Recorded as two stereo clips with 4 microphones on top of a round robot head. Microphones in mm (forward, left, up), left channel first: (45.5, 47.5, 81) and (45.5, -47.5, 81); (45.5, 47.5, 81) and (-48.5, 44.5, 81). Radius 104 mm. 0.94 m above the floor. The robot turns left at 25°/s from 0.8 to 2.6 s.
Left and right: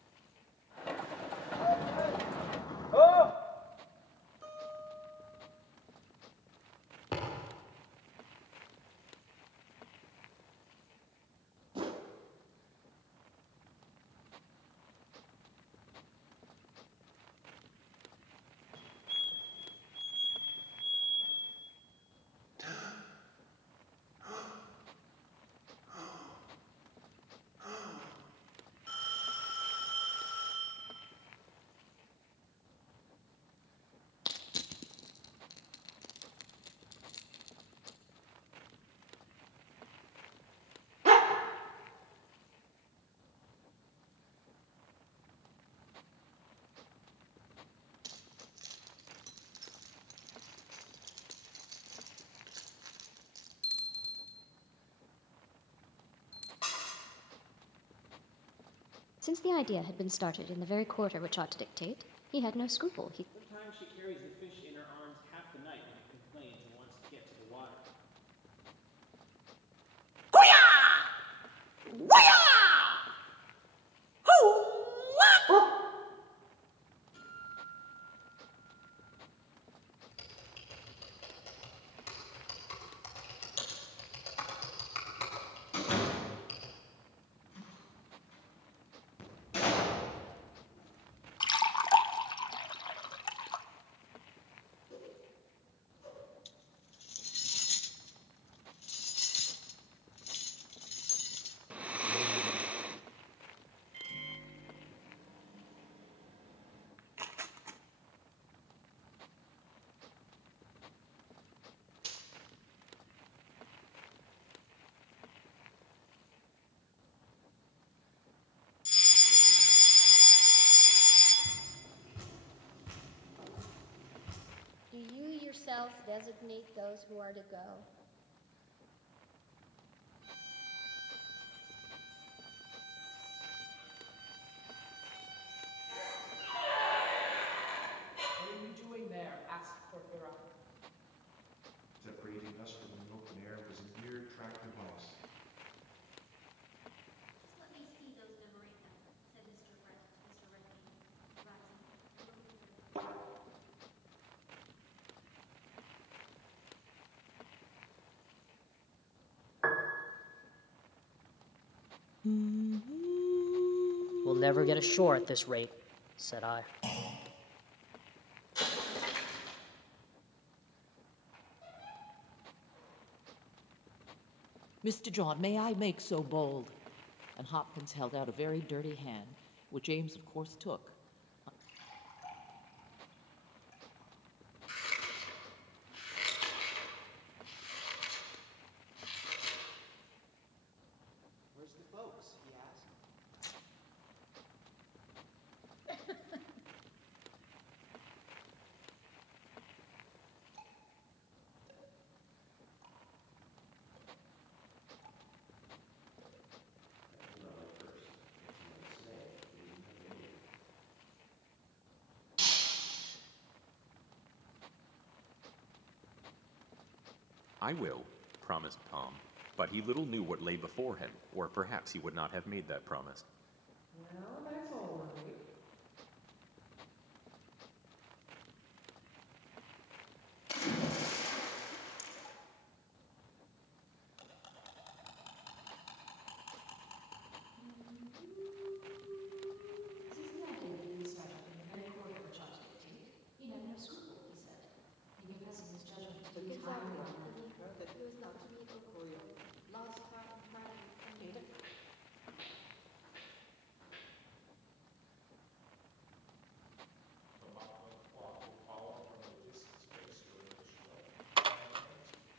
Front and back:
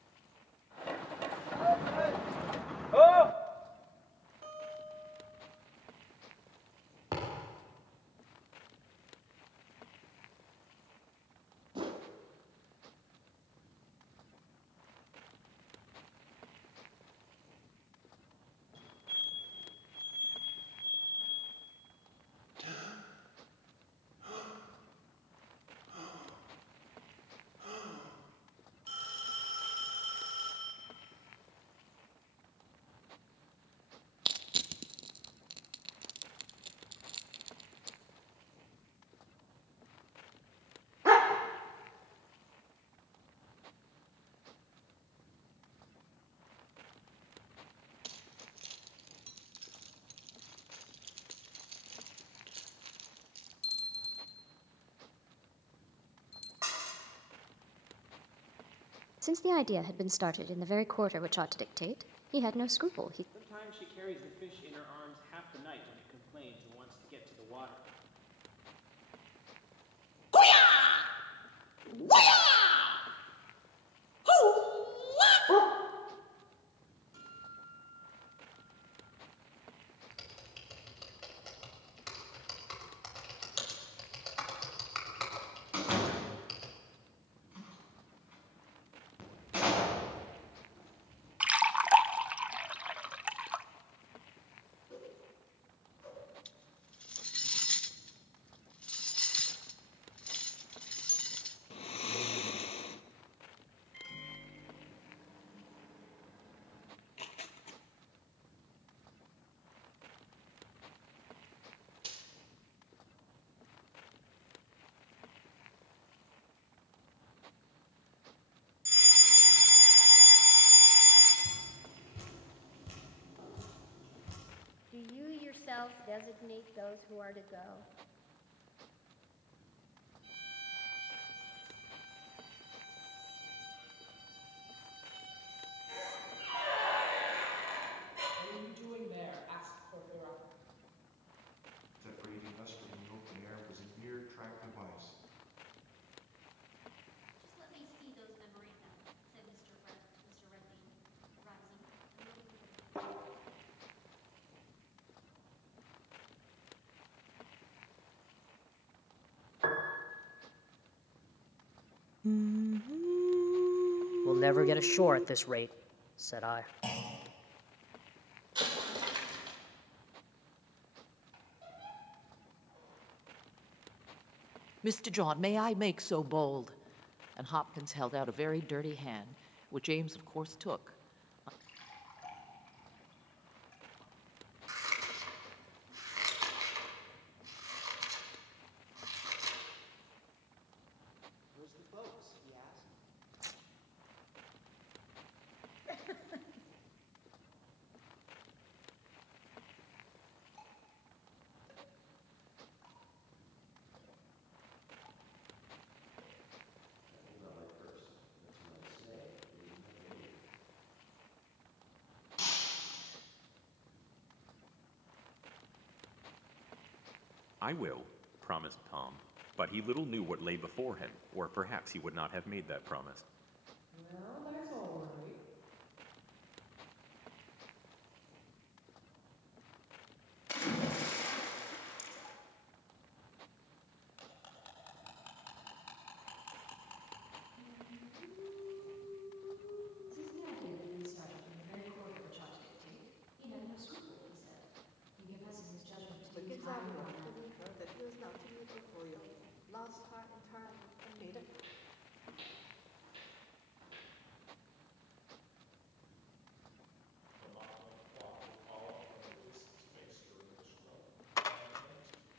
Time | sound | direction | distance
1.6 | a shout | 115° left | 0.7 m
4.4 | a guitar | 170° right | 4 m
7.1 | a thud | 130° left | 6.5 m
11.8 | a whoosh | 135° right | 1.3 m
18.8 | a fire alarm | 145° right | 9.5 m
22.6 | a gasp | 155° right | 2.5 m
28.9 | a phone ringing | 170° left | 6.5 m
34.2 | crushing | 150° left | 0.6 m
41.0 | a dog barking | 110° right | 1.5 m
48.0 | keys jangling | 145° right | 0.9 m
53.6 | a bell | 15° left | 2 m
56.6 | dishes clattering | 125° left | 4 m
59.2 | a woman speaking | 130° left | 0.6 m
63.3 | a man speaking | 100° left | 2.5 m
70.3 | a shout | 20° right | 1.7 m
75.5 | a dog barking | 60° right | 1.6 m
77.1 | a guitar | 130° left | 7.5 m
80.1 | typing on a keyboard | 90° left | 5.5 m
85.7 | a door slam | 110° left | 8 m
91.4 | a splash | 110° left | 0.9 m
94.9 | a whoosh | 75° left | 8.5 m
96.5 | cutlery clinking | 80° left | 0.9 m
101.7 | snoring | 15° right | 0.7 m
103.9 | a microwave | 95° right | 3 m
107.0 | tearing paper | 30° right | 0.6 m
112.0 | a dropped coin | 135° right | 1.1 m
118.8 | a fire alarm | 120° left | 4.5 m
121.4 | dripping | 165° right | 7 m
124.9 | a woman speaking | 65° right | 1.4 m
130.2 | a violin | 140° right | 2.5 m
135.9 | a squeak | 125° left | 8.5 m
138.4 | a woman speaking | 175° left | 6 m
142.0 | a man speaking | 120° left | 8 m
147.4 | a woman speaking | 100° left | 8.5 m
152.9 | a thud | 110° right | 8 m
159.6 | a piano | 170° right | 2.5 m
162.2 | singing | 115° left | 0.6 m
164.2 | a man speaking | 55° left | 0.5 m
166.8 | a clunk | 80° left | 6 m
168.6 | an explosion | 145° left | 3.5 m
171.3 | a squeak | 145° left | 5.5 m
174.8 | a woman speaking | 100° left | 0.6 m
181.6 | a splash | 80° left | 5 m
184.7 | scissors | 130° left | 3 m
191.5 | a man speaking | 135° right | 3 m
193.3 | tearing paper | 135° left | 1.0 m
195.9 | a giggle | 60° left | 1.6 m
200.5 | ticking | 95° right | 4.5 m
207.1 | a man speaking | 140° left | 8.5 m
212.4 | breaking glass | 65° right | 1.2 m
217.6 | a man speaking | 125° right | 0.8 m
223.9 | a woman speaking | 155° left | 4 m
230.5 | a splash | 65° left | 5 m
234.2 | cutlery clinking | 70° left | 7.5 m
237.6 | singing | 165° right | 7 m
240.1 | a woman speaking | 150° right | 9.5 m
246.3 | a woman speaking | 65° left | 4 m
251.5 | footsteps | 165° left | 6.5 m
257.4 | a man speaking | 160° right | 9 m
261.4 | dishes clattering | 55° right | 0.5 m